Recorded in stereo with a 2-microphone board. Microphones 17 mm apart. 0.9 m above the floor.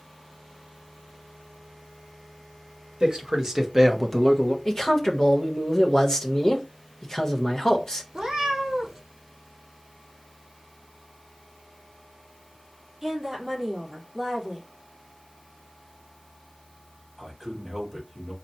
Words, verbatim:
Fixed a pretty stiff bail, but the local... A comfortable move it was to me, because of my hopes. Hand that money over, lively. I couldn't help it, you know.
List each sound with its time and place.
3.0 s a man speaking: 50° right (ahead or behind), 1.4 m; by 4.5 s 35° left (ahead or behind), 0.7 m
4.7 s a man speaking: 25° left (ahead or behind), 1.0 m
8.1 s a cat meowing: 50° right (ahead or behind), 2.5 m
13.0 s a woman speaking: 35° right (ahead or behind), 1.7 m
17.2 s a man speaking: 20° right (ahead or behind), 2 m